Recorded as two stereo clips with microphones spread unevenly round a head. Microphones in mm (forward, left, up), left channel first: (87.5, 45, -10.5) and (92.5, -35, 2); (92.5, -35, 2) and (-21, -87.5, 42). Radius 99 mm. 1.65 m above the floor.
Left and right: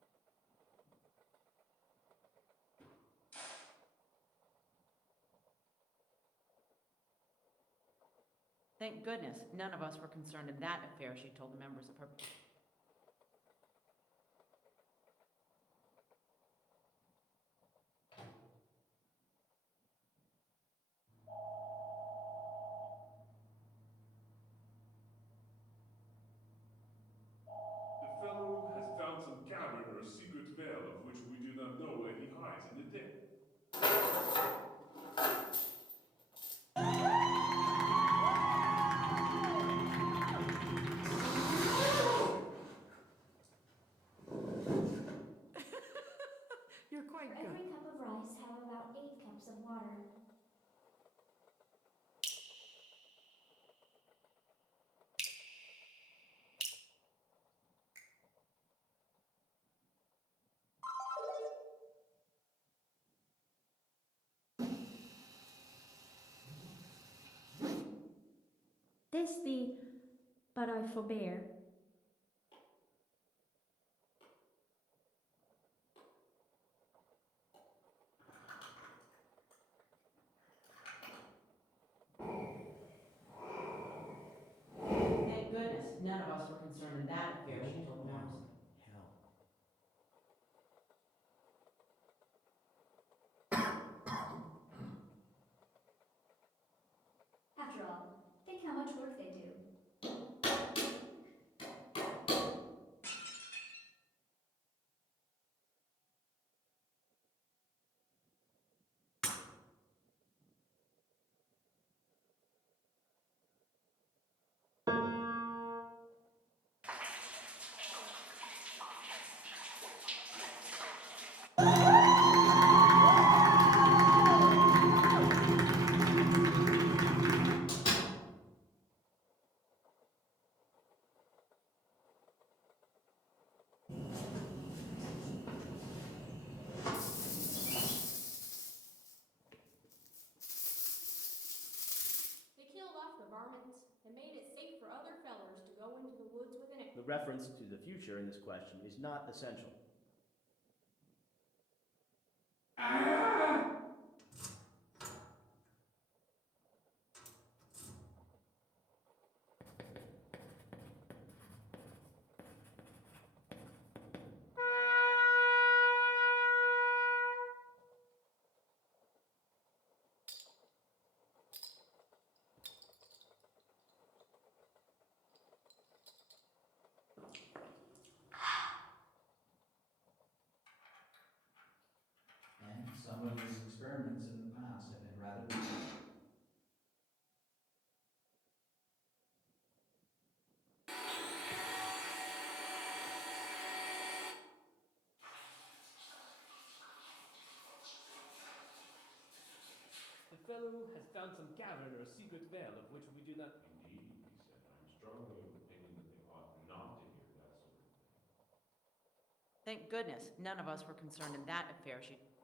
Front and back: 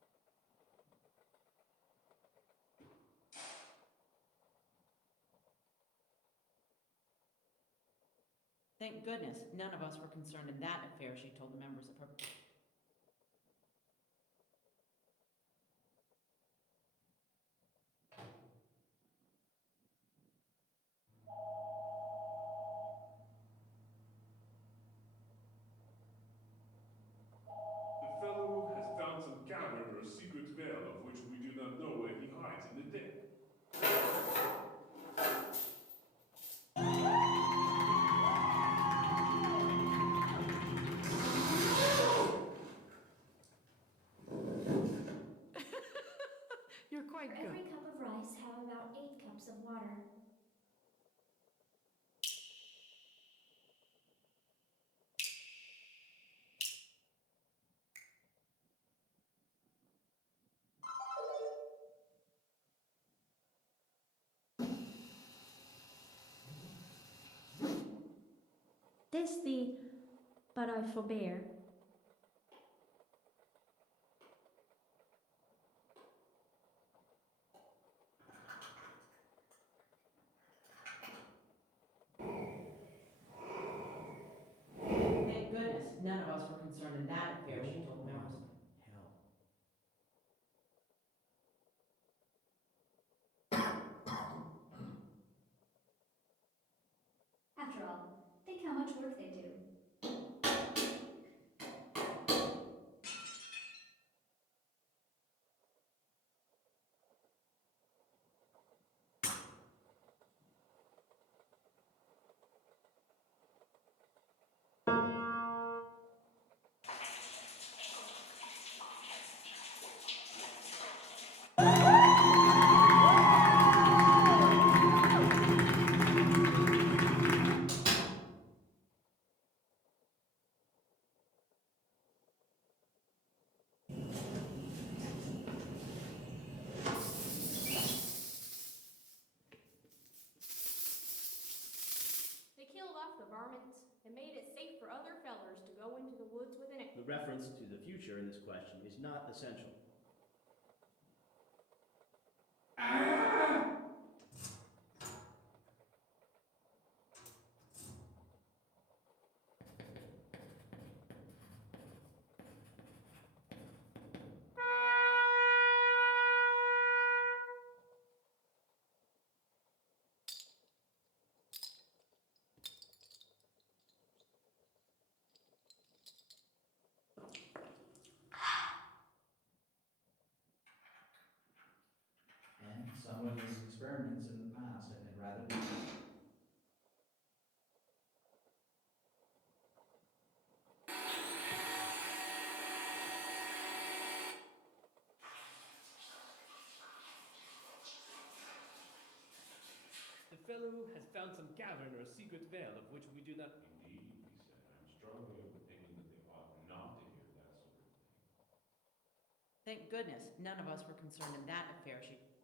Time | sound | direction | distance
2.8 | a crack | 25° left | 3 m
8.8 | a woman speaking | 10° right | 0.8 m
12.2 | a camera shutter | 155° left | 0.6 m
18.1 | a microwave | 135° left | 1.4 m
21.1 | a phone ringing | 140° left | 4 m
28.0 | a man speaking | 125° left | 3.5 m
33.7 | a rattle | 75° left | 1.5 m
36.8 | a clap | 5° right | 1.9 m
41.0 | a zipper | 175° right | 2.5 m
45.2 | a giggle | 75° right | 0.5 m
47.3 | a woman speaking | 170° left | 1.5 m
52.2 | dripping | 15° right | 2 m
58.0 | a finger snap | 150° right | 1.7 m
60.8 | a ringtone | 30° left | 2.5 m
64.6 | a whoosh | 40° right | 0.9 m
69.1 | a woman speaking | 160° left | 0.5 m
72.5 | chopping | 135° left | 3.5 m
78.2 | crumpling | 125° left | 3.5 m
82.2 | breathing | 175° left | 1.9 m
85.3 | a woman speaking | 135° left | 1.5 m
87.5 | a man speaking | 105° left | 0.6 m
93.5 | a cough | 15° right | 2 m
97.6 | a woman speaking | 125° left | 3.5 m
100.0 | hammering | 125° left | 4.5 m
103.0 | dishes clattering | 30° left | 2 m
109.2 | breaking glass | 5° left | 3.5 m
114.9 | a piano | 45° right | 1.3 m
116.8 | dripping | 10° right | 0.8 m
121.6 | a clap | 55° right | 1.3 m
127.7 | a door slam | 145° left | 2.5 m
133.9 | a bird | 165° left | 1.5 m
136.9 | a rattle | 145° left | 0.5 m
142.6 | a woman speaking | 55° right | 1.6 m
146.9 | a man speaking | 50° left | 0.7 m
152.8 | a shout | 120° left | 1.6 m
154.2 | a cupboard door | straight ahead | 3 m
159.6 | writing | 25° left | 1.5 m
164.6 | a trumpet | 130° left | 1.1 m
170.3 | a clink | 105° right | 0.5 m
177.2 | a pop | 110° right | 1.3 m
180.7 | keys jangling | 90° left | 2.5 m
182.6 | a man speaking | 135° left | 4 m
185.5 | a cupboard door | 150° left | 2 m
190.9 | a blender | 150° right | 0.8 m
195.2 | dripping | 125° left | 3.5 m
200.3 | a man speaking | 145° left | 0.5 m
203.6 | a man speaking | 165° left | 4 m
209.7 | a woman speaking | 5° left | 0.8 m
211.2 | a splash | 140° left | 5 m